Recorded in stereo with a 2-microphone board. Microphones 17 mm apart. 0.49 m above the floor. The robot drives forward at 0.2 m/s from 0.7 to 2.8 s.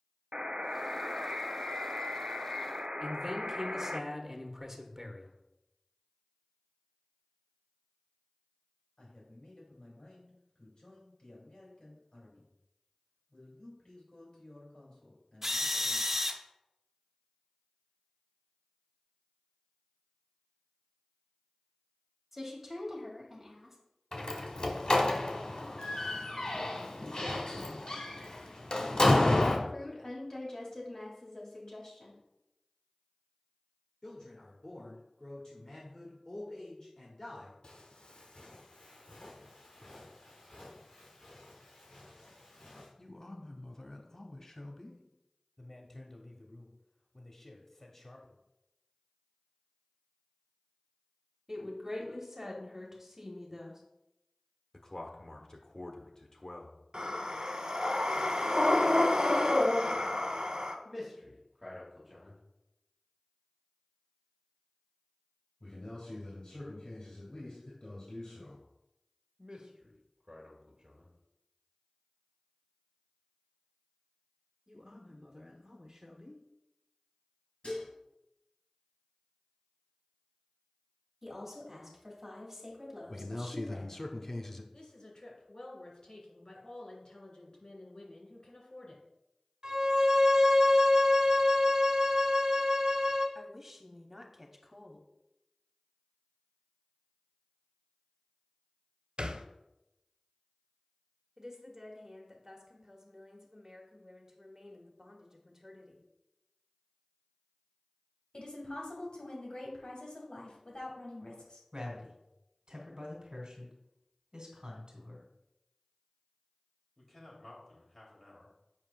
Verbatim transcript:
And then came the sad and impressive burial. I have made up my mind to join the American Army. Will you please go to your console and make arrangements? So she turned to her and asked, fruit undigested masses of suggestion. Children are born, grow to manhood, old age, and die. You are my mother and always shall be. The man turned to leave the room when the sheriff said sharply, it would greatly sadden her to see me thus. The clock marked a quarter to twelve. Mystery, cried Uncle John. We can now see that in certain cases at least, it does do so. Mystery, cried Uncle John. You are my mother and always shall be. He also asked for five sacred loaves. We can now see that in certain cases... It... This is a trip well worth taking by all intelligent men and women who can afford it. I wish she may not catch cold. It is the dead hand that thus compels millions of American women to remain in the bondage of maternity. It is impossible to win the great prizes of life without running risks. Gravity, tempered by the parachute, is kind to her. We cannot mount them in half an hour.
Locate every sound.
0.3 s a buzzer: 65° right (ahead or behind), 0.6 m; by 4.0 s 70° right (ahead or behind), 0.6 m
3.0 s a man speaking: 20° right (ahead or behind), 1.0 m
9.0 s a man speaking: 60° left (ahead or behind), 3 m
15.4 s a drill: 15° right (ahead or behind), 0.6 m
22.3 s a woman speaking: 5° right (ahead or behind), 2 m
24.1 s a door slam: 55° left (ahead or behind), 1.2 m
29.7 s a woman speaking: 35° left (ahead or behind), 2.5 m
34.0 s a man speaking: 30° left (ahead or behind), 1.6 m
37.6 s footsteps: 60° left (ahead or behind), 0.9 m; by 42.9 s 65° left (ahead or behind), 4 m
43.0 s a man speaking: 25° left (ahead or behind), 0.9 m
45.6 s a man speaking: 30° left (ahead or behind), 0.8 m
51.5 s a woman speaking: 20° right (ahead or behind), 1.3 m
54.7 s a man speaking: 35° left (ahead or behind), 1.2 m
56.9 s breathing: 55° right (ahead or behind), 0.9 m
60.9 s a man speaking: 5° right (ahead or behind), 2.0 m
65.6 s a man speaking: 60° left (ahead or behind), 2.5 m
69.4 s a man speaking: 40° right (ahead or behind), 1.2 m
74.7 s a man speaking: 30° right (ahead or behind), 1.0 m
77.6 s dishes clattering: 70° left (ahead or behind), 2.5 m
81.2 s a woman speaking: 15° right (ahead or behind), 3 m
83.1 s a man speaking: 25° left (ahead or behind), 0.8 m
84.7 s a woman speaking: 60° left (ahead or behind), 2 m
89.6 s a violin: 40° right (ahead or behind), 1.8 m
93.3 s a woman speaking: 15° right (ahead or behind), 0.8 m
99.2 s a thud: 70° right (ahead or behind), 0.6 m
101.4 s a woman speaking: 30° right (ahead or behind), 1.4 m
108.3 s a woman speaking: 70° left (ahead or behind), 2.5 m
111.7 s a man speaking: 45° right (ahead or behind), 1.9 m
117.0 s a man speaking: 25° left (ahead or behind), 2.5 m